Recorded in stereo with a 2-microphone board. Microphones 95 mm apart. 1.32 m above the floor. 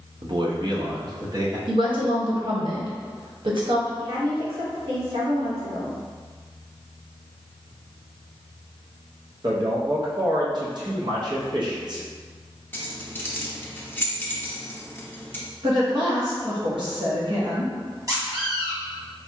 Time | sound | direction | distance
0.2 | a man speaking | 55° right (ahead or behind) | 0.7 m
1.7 | a woman speaking | 60° right (ahead or behind) | 1.0 m
4.0 | a woman speaking | 70° right (ahead or behind) | 2.0 m
9.4 | a man speaking | 50° right (ahead or behind) | 0.8 m
12.7 | keys jangling | 20° left (ahead or behind) | 0.8 m
15.6 | a woman speaking | 60° right (ahead or behind) | 1.2 m
18.1 | a squeak | 40° right (ahead or behind) | 1.9 m